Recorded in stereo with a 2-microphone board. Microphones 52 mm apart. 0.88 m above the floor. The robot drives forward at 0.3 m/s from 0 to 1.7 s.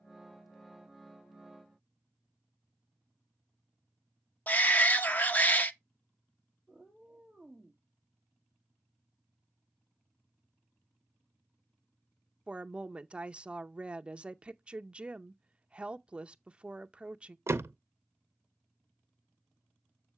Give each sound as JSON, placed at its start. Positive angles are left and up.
{"t": 4.5, "sound": "a shout", "side_deg": 35, "distance_m": 0.8}
{"t": 6.7, "sound": "a cat meowing", "side_deg": 10, "distance_m": 2.0}
{"t": 12.5, "sound": "a woman speaking", "side_deg": -20, "distance_m": 0.6}
{"t": 17.5, "sound": "a door slam", "side_deg": -65, "distance_m": 0.6}